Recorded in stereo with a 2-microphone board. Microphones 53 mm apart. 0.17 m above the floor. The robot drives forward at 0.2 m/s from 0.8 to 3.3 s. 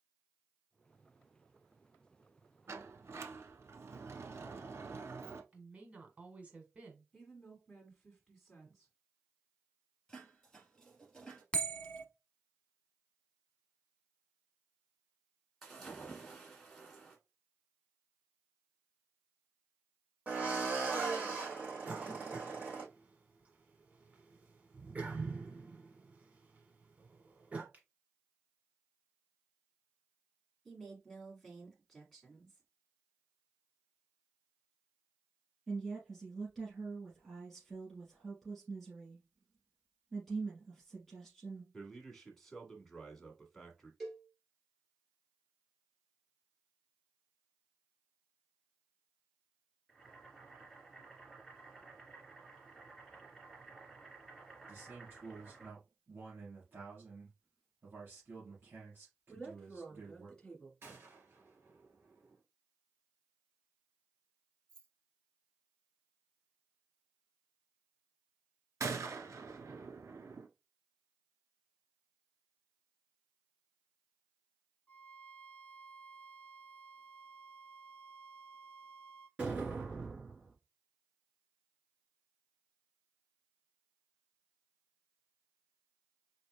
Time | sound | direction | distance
2.7 | a sliding door | 55° right (ahead or behind) | 0.7 m
5.5 | a woman speaking | 25° right (ahead or behind) | 1.2 m
7.1 | a woman speaking | centre (ahead or behind) | 1.6 m
10.1 | dishes clattering | 5° left (ahead or behind) | 2.5 m
11.5 | a bell | 20° left (ahead or behind) | 0.9 m
15.6 | a splash | centre (ahead or behind) | 2 m
20.3 | a drill | 30° right (ahead or behind) | 3.5 m
21.9 | a cough | 25° right (ahead or behind) | 1.1 m
27.7 | a finger snap | 35° right (ahead or behind) | 1.9 m
30.6 | a woman speaking | centre (ahead or behind) | 1.9 m
35.7 | a woman speaking | 5° left (ahead or behind) | 3 m
41.7 | a man speaking | 5° left (ahead or behind) | 1.4 m
44.0 | a cowbell | centre (ahead or behind) | 1.9 m
49.9 | boiling | centre (ahead or behind) | 3.5 m
54.7 | a man speaking | 45° right (ahead or behind) | 3.5 m
59.3 | a woman speaking | 10° left (ahead or behind) | 2 m
60.8 | a gunshot | 50° right (ahead or behind) | 2.5 m
64.7 | keys jangling | 15° left (ahead or behind) | 1.3 m
68.8 | a gunshot | 70° right (ahead or behind) | 0.6 m
74.9 | a violin | 25° left (ahead or behind) | 0.9 m
79.4 | an explosion | 20° right (ahead or behind) | 2.5 m